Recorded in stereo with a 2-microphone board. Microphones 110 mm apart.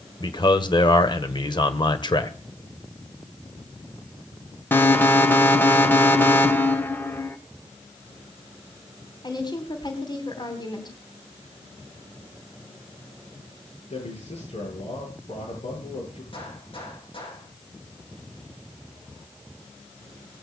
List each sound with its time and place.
0.2 s a man speaking: 45° left (ahead or behind), 1.7 m
4.7 s an alarm: 20° left (ahead or behind), 1.3 m
9.2 s a woman speaking: 40° left (ahead or behind), 3 m
13.9 s a man speaking: 80° left, 9 m
16.3 s a gunshot: 55° left (ahead or behind), 8.5 m